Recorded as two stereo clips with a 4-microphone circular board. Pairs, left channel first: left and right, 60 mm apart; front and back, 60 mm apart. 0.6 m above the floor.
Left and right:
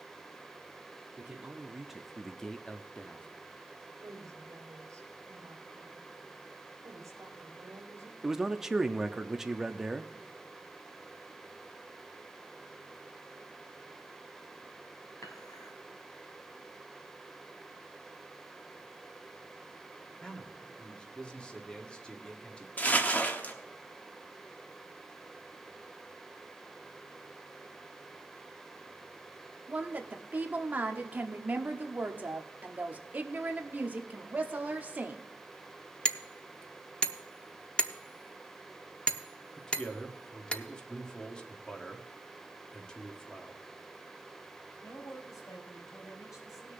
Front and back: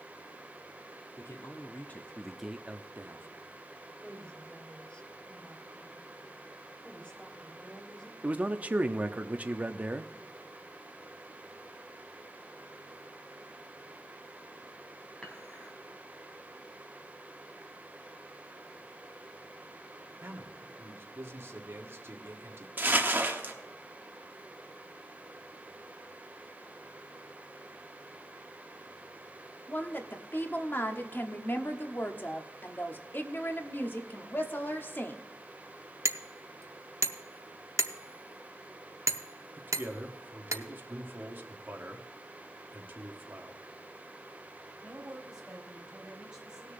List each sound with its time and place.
1.2 s a man speaking: 20° right, 0.9 m; by 3.3 s 150° left, 0.8 m
4.0 s a woman speaking: 70° right, 3 m
8.2 s a man speaking: 160° right, 0.6 m
15.2 s dishes clattering: 75° left, 3 m
20.2 s a man speaking: 155° left, 1.4 m
22.8 s crumpling: 135° left, 1.0 m
29.7 s a woman speaking: 40° right, 1.0 m
36.0 s hammering: 160° left, 0.7 m
39.6 s a man speaking: 155° left, 1.2 m
44.8 s a woman speaking: 105° left, 4 m